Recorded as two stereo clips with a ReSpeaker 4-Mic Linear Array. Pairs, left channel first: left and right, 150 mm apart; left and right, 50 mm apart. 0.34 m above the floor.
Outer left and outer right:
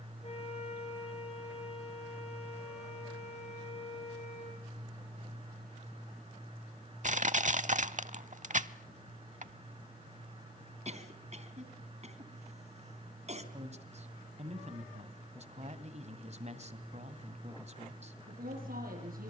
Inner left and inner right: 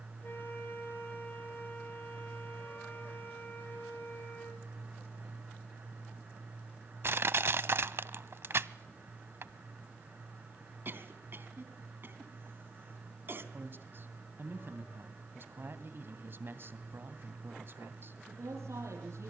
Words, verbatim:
For instance, a Newfoundland cat is quietly eating his medicine frog and Gilbert's wax.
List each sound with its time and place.
0.2 s a flute: 45° left (ahead or behind), 6 m
7.0 s crushing: 55° right (ahead or behind), 0.7 m
10.8 s a cough: 50° right (ahead or behind), 3 m
13.5 s a man speaking: 50° right (ahead or behind), 2.5 m
18.3 s a woman speaking: 85° right, 8 m